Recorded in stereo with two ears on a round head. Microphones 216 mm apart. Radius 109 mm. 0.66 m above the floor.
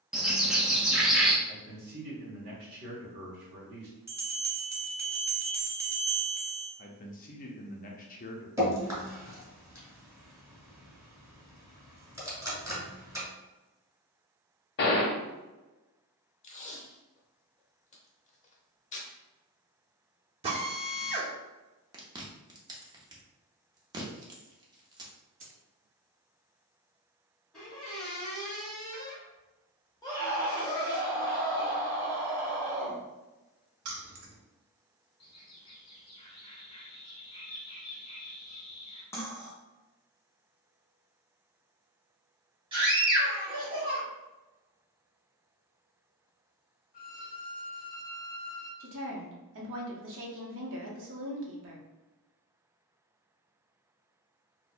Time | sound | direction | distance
0.1 | a bird | 5° right (ahead or behind) | 0.6 m
1.5 | a man speaking | 45° right (ahead or behind) | 1.6 m
4.1 | a bell | 10° right (ahead or behind) | 0.7 m
6.8 | a man speaking | 35° left (ahead or behind) | 0.6 m
8.6 | dripping | 10° right (ahead or behind) | 1.5 m
14.8 | a gunshot | 45° left (ahead or behind) | 0.6 m
16.4 | tape being pulled | 30° left (ahead or behind) | 0.8 m
20.4 | a drill | 25° right (ahead or behind) | 1.0 m
21.9 | chewing | 15° right (ahead or behind) | 0.7 m
25.4 | a dropped coin | 55° right (ahead or behind) | 1.1 m
27.5 | a squeak | 5° left (ahead or behind) | 1.8 m
30.0 | a scream | 15° left (ahead or behind) | 1.0 m
33.9 | keys jangling | 60° right (ahead or behind) | 0.7 m
35.2 | a bird | 20° left (ahead or behind) | 0.9 m
39.1 | cutlery clinking | 10° left (ahead or behind) | 0.8 m
42.7 | a scream | 20° right (ahead or behind) | 1.3 m
46.9 | a violin | 40° left (ahead or behind) | 1.3 m
48.8 | a woman speaking | 55° right (ahead or behind) | 0.9 m